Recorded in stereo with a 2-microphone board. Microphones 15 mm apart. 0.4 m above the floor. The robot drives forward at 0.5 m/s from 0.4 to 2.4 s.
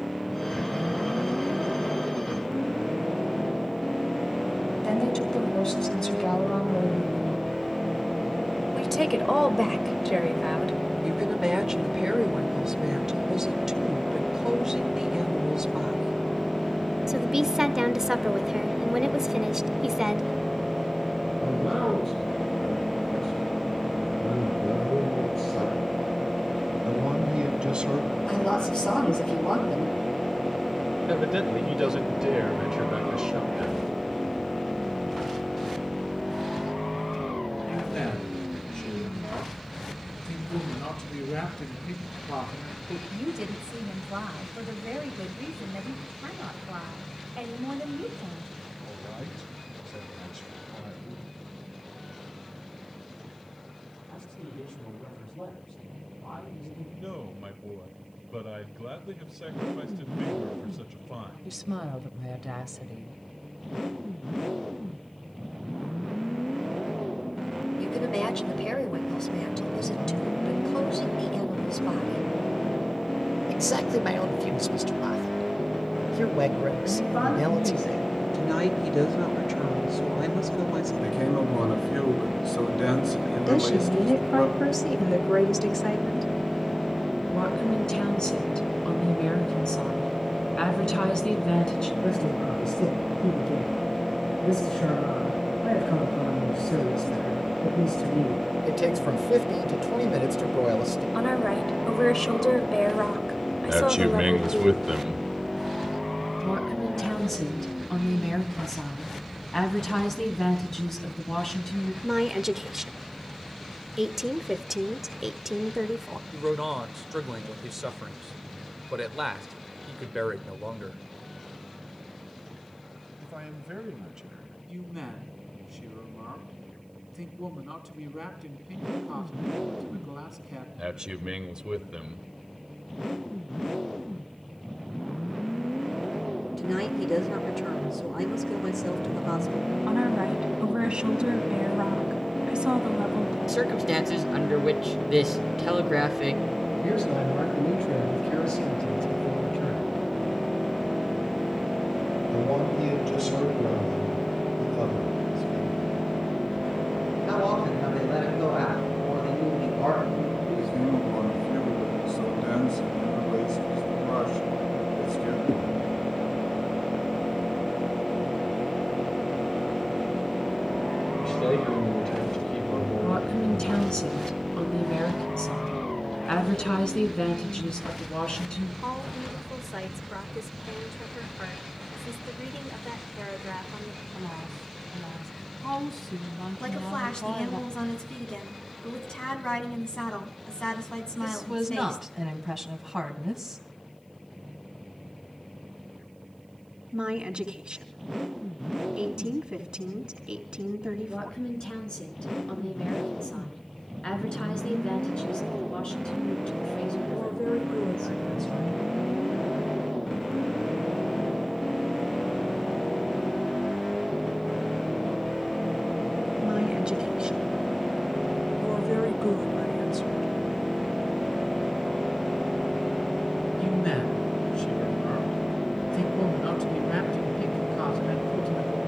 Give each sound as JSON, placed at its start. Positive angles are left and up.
{"t": 4.8, "sound": "a woman speaking", "side_deg": 45, "distance_m": 4.5}
{"t": 8.7, "sound": "a woman speaking", "side_deg": 0, "distance_m": 1.6}
{"t": 11.0, "sound": "a woman speaking", "side_deg": -35, "distance_m": 1.2}
{"t": 17.1, "sound": "a woman speaking", "side_deg": -30, "distance_m": 0.9}
{"t": 21.4, "sound": "a man speaking", "side_deg": 45, "distance_m": 6.5}
{"t": 26.8, "sound": "a man speaking", "side_deg": -70, "distance_m": 2.5}
{"t": 28.3, "sound": "a woman speaking", "side_deg": 85, "distance_m": 8.5}
{"t": 31.1, "sound": "a man speaking", "side_deg": -35, "distance_m": 1.6}
{"t": 37.7, "sound": "a man speaking", "side_deg": 45, "distance_m": 6.0}
{"t": 43.1, "sound": "a woman speaking", "side_deg": -40, "distance_m": 2.0}
{"t": 48.8, "sound": "a man speaking", "side_deg": 25, "distance_m": 2.5}
{"t": 54.1, "sound": "a man speaking", "side_deg": 80, "distance_m": 9.5}
{"t": 57.0, "sound": "a man speaking", "side_deg": -15, "distance_m": 1.4}
{"t": 61.5, "sound": "a woman speaking", "side_deg": -5, "distance_m": 1.4}
{"t": 67.8, "sound": "a woman speaking", "side_deg": 35, "distance_m": 1.8}
{"t": 73.5, "sound": "a man speaking", "side_deg": 5, "distance_m": 1.0}
{"t": 76.8, "sound": "a woman speaking", "side_deg": 75, "distance_m": 5.0}
{"t": 78.3, "sound": "a woman speaking", "side_deg": 10, "distance_m": 1.1}
{"t": 81.0, "sound": "a man speaking", "side_deg": 15, "distance_m": 3.5}
{"t": 83.5, "sound": "a woman speaking", "side_deg": 15, "distance_m": 1.1}
{"t": 87.3, "sound": "a woman speaking", "side_deg": 50, "distance_m": 4.0}
{"t": 92.0, "sound": "a man speaking", "side_deg": 45, "distance_m": 4.5}
{"t": 98.7, "sound": "a man speaking", "side_deg": -5, "distance_m": 1.6}
{"t": 101.2, "sound": "a woman speaking", "side_deg": 15, "distance_m": 1.4}
{"t": 103.7, "sound": "a man speaking", "side_deg": -40, "distance_m": 1.6}
{"t": 106.4, "sound": "a woman speaking", "side_deg": 30, "distance_m": 3.0}
{"t": 112.0, "sound": "a woman speaking", "side_deg": -20, "distance_m": 1.1}
{"t": 116.3, "sound": "a man speaking", "side_deg": -15, "distance_m": 0.9}
{"t": 123.2, "sound": "a man speaking", "side_deg": -45, "distance_m": 2.0}
{"t": 124.7, "sound": "a man speaking", "side_deg": -10, "distance_m": 3.5}
{"t": 130.8, "sound": "a man speaking", "side_deg": -50, "distance_m": 1.2}
{"t": 136.6, "sound": "a woman speaking", "side_deg": 10, "distance_m": 1.4}
{"t": 139.9, "sound": "a woman speaking", "side_deg": -70, "distance_m": 2.5}
{"t": 143.5, "sound": "a man speaking", "side_deg": -15, "distance_m": 1.3}
{"t": 146.8, "sound": "a man speaking", "side_deg": 75, "distance_m": 9.5}
{"t": 152.3, "sound": "a man speaking", "side_deg": 30, "distance_m": 10.0}
{"t": 157.3, "sound": "a man speaking", "side_deg": 65, "distance_m": 7.0}
{"t": 160.6, "sound": "a man speaking", "side_deg": 50, "distance_m": 4.0}
{"t": 165.5, "sound": "a thud", "side_deg": -65, "distance_m": 1.8}
{"t": 171.2, "sound": "a man speaking", "side_deg": 40, "distance_m": 2.5}
{"t": 173.0, "sound": "a woman speaking", "side_deg": 65, "distance_m": 4.0}
{"t": 178.8, "sound": "a woman speaking", "side_deg": 5, "distance_m": 1.3}
{"t": 184.2, "sound": "a woman speaking", "side_deg": 20, "distance_m": 2.5}
{"t": 186.6, "sound": "a woman speaking", "side_deg": 55, "distance_m": 4.0}
{"t": 191.2, "sound": "a woman speaking", "side_deg": -10, "distance_m": 3.0}
{"t": 196.9, "sound": "a woman speaking", "side_deg": -65, "distance_m": 3.5}
{"t": 201.1, "sound": "a woman speaking", "side_deg": 65, "distance_m": 5.5}
{"t": 207.1, "sound": "a woman speaking", "side_deg": 30, "distance_m": 1.7}
{"t": 216.4, "sound": "a woman speaking", "side_deg": -55, "distance_m": 2.5}
{"t": 218.6, "sound": "a woman speaking", "side_deg": 5, "distance_m": 1.9}
{"t": 223.6, "sound": "a man speaking", "side_deg": 60, "distance_m": 4.5}